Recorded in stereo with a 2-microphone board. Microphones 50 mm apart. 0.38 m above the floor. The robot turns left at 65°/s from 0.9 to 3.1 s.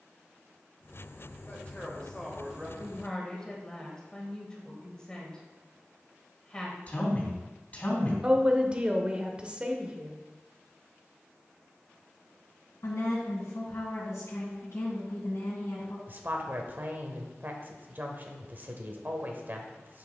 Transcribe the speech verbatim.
That terrible software directive. Verdict at last by mutual consent. Happy. Tell me, tell me. Oh, what a deal we have to say to you. Ahmed, in the full power of his strength, again will be the man he had hoped. The spot we're playing in Rex's junction with the city is always damp with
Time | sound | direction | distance
1.5 | a man speaking | 60° left | 1.8 m
2.8 | a woman speaking | centre (ahead or behind) | 2 m
6.9 | a man speaking | 30° left (ahead or behind) | 3.5 m
8.2 | a woman speaking | 25° right (ahead or behind) | 0.9 m
12.8 | a woman speaking | 75° left (ahead or behind) | 3 m
16.1 | a woman speaking | 45° right (ahead or behind) | 1.1 m